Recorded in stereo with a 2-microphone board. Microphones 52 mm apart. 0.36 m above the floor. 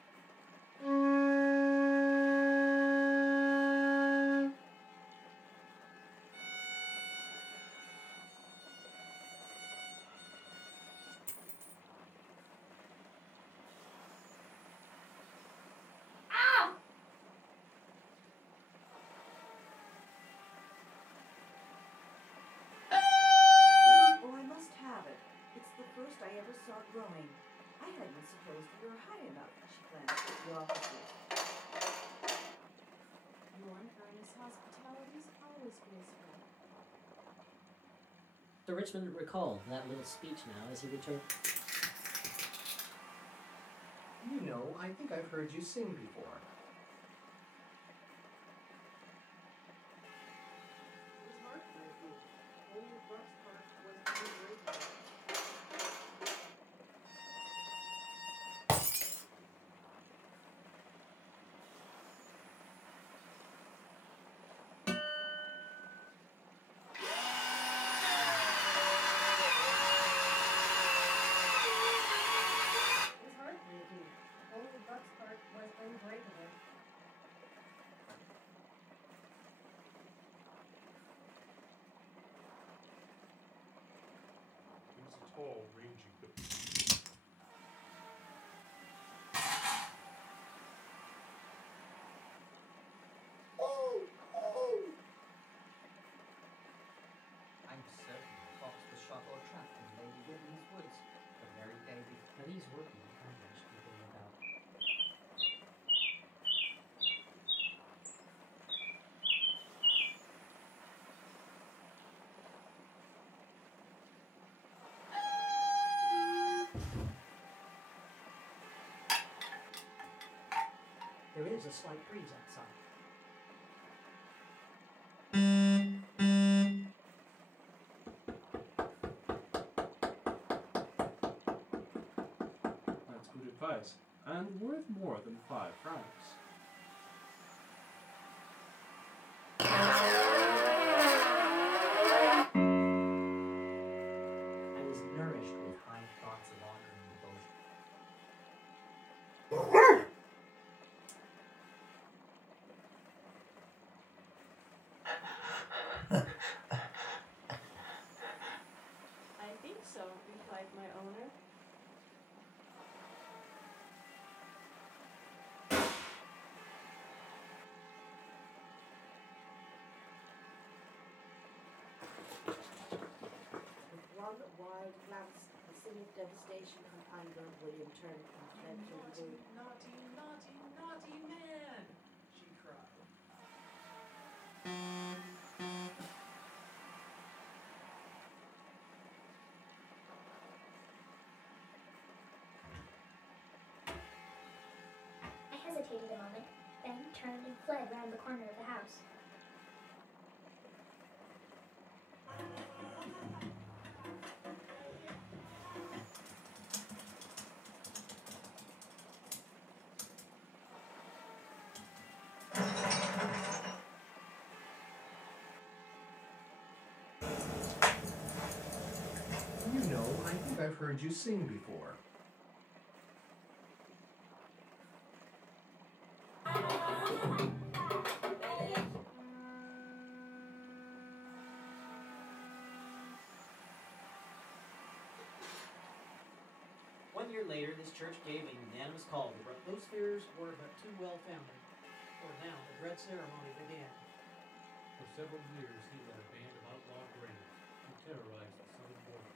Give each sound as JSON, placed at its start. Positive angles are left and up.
{"t": 0.8, "sound": "a flute", "side_deg": 5, "distance_m": 0.7}
{"t": 6.3, "sound": "a violin", "side_deg": -40, "distance_m": 0.6}
{"t": 11.3, "sound": "a dropped coin", "side_deg": -50, "distance_m": 0.7}
{"t": 16.3, "sound": "a shout", "side_deg": 0, "distance_m": 1.0}
{"t": 22.9, "sound": "a scream", "side_deg": 15, "distance_m": 0.8}
{"t": 24.2, "sound": "a woman speaking", "side_deg": 20, "distance_m": 1.0}
{"t": 30.1, "sound": "a dropped coin", "side_deg": 15, "distance_m": 0.6}
{"t": 33.5, "sound": "a woman speaking", "side_deg": 5, "distance_m": 1.1}
{"t": 38.7, "sound": "a man speaking", "side_deg": -5, "distance_m": 0.9}
{"t": 41.3, "sound": "a crack", "side_deg": -5, "distance_m": 1.2}
{"t": 44.2, "sound": "a man speaking", "side_deg": -15, "distance_m": 1.2}
{"t": 51.2, "sound": "a woman speaking", "side_deg": -10, "distance_m": 0.9}
{"t": 54.1, "sound": "a dropped coin", "side_deg": -5, "distance_m": 1.2}
{"t": 57.0, "sound": "a violin", "side_deg": 30, "distance_m": 1.5}
{"t": 58.7, "sound": "breaking glass", "side_deg": -45, "distance_m": 0.9}
{"t": 64.9, "sound": "a guitar", "side_deg": 20, "distance_m": 0.9}
{"t": 66.9, "sound": "a drill", "side_deg": 5, "distance_m": 2.0}
{"t": 73.2, "sound": "a woman speaking", "side_deg": 30, "distance_m": 2.0}
{"t": 78.1, "sound": "a microwave", "side_deg": 25, "distance_m": 2.0}
{"t": 85.0, "sound": "a man speaking", "side_deg": -15, "distance_m": 0.8}
{"t": 86.4, "sound": "scissors", "side_deg": 0, "distance_m": 0.5}
{"t": 89.3, "sound": "dishes clattering", "side_deg": -20, "distance_m": 0.7}
{"t": 93.6, "sound": "a bird", "side_deg": 25, "distance_m": 1.2}
{"t": 97.7, "sound": "a man speaking", "side_deg": 15, "distance_m": 1.8}
{"t": 102.4, "sound": "a man speaking", "side_deg": -15, "distance_m": 2.0}
{"t": 104.4, "sound": "a bird", "side_deg": 40, "distance_m": 0.6}
{"t": 115.1, "sound": "a scream", "side_deg": 5, "distance_m": 2.5}
{"t": 116.7, "sound": "a thud", "side_deg": -15, "distance_m": 1.7}
{"t": 119.1, "sound": "a chime", "side_deg": -5, "distance_m": 1.0}
{"t": 121.3, "sound": "a man speaking", "side_deg": -25, "distance_m": 0.9}
{"t": 125.3, "sound": "an alarm", "side_deg": 25, "distance_m": 2.0}
{"t": 128.1, "sound": "hammering", "side_deg": 25, "distance_m": 1.8}
{"t": 133.1, "sound": "a woman speaking", "side_deg": -25, "distance_m": 1.6}
{"t": 139.6, "sound": "a zipper", "side_deg": -45, "distance_m": 0.5}
{"t": 142.5, "sound": "a piano", "side_deg": 30, "distance_m": 1.6}
{"t": 144.7, "sound": "a man speaking", "side_deg": 20, "distance_m": 1.4}
{"t": 149.5, "sound": "a dog barking", "side_deg": 10, "distance_m": 1.7}
{"t": 151.1, "sound": "a pop", "side_deg": 35, "distance_m": 1.1}
{"t": 155.1, "sound": "breathing", "side_deg": -60, "distance_m": 0.8}
{"t": 159.4, "sound": "a woman speaking", "side_deg": -20, "distance_m": 0.8}
{"t": 165.7, "sound": "a gunshot", "side_deg": 5, "distance_m": 1.5}
{"t": 172.0, "sound": "running footsteps", "side_deg": -55, "distance_m": 0.8}
{"t": 173.9, "sound": "a woman speaking", "side_deg": -25, "distance_m": 0.8}
{"t": 178.5, "sound": "a woman speaking", "side_deg": -15, "distance_m": 2.0}
{"t": 184.7, "sound": "an alarm", "side_deg": 25, "distance_m": 0.9}
{"t": 186.0, "sound": "a snare drum", "side_deg": -5, "distance_m": 0.7}
{"t": 192.6, "sound": "a cupboard door", "side_deg": -30, "distance_m": 1.1}
{"t": 195.5, "sound": "a woman speaking", "side_deg": 25, "distance_m": 1.6}
{"t": 202.3, "sound": "singing", "side_deg": -20, "distance_m": 2.0}
{"t": 206.1, "sound": "typing on a keyboard", "side_deg": 20, "distance_m": 1.0}
{"t": 212.5, "sound": "a rattle", "side_deg": 10, "distance_m": 2.0}
{"t": 217.2, "sound": "ticking", "side_deg": 75, "distance_m": 0.9}
{"t": 219.6, "sound": "a man speaking", "side_deg": 0, "distance_m": 1.3}
{"t": 226.4, "sound": "singing", "side_deg": 30, "distance_m": 1.4}
{"t": 229.1, "sound": "a flute", "side_deg": 35, "distance_m": 1.7}
{"t": 235.2, "sound": "a drawer", "side_deg": 5, "distance_m": 1.7}
{"t": 237.1, "sound": "a man speaking", "side_deg": 30, "distance_m": 1.5}
{"t": 239.6, "sound": "a man speaking", "side_deg": 15, "distance_m": 1.7}
{"t": 245.0, "sound": "a man speaking", "side_deg": -10, "distance_m": 1.3}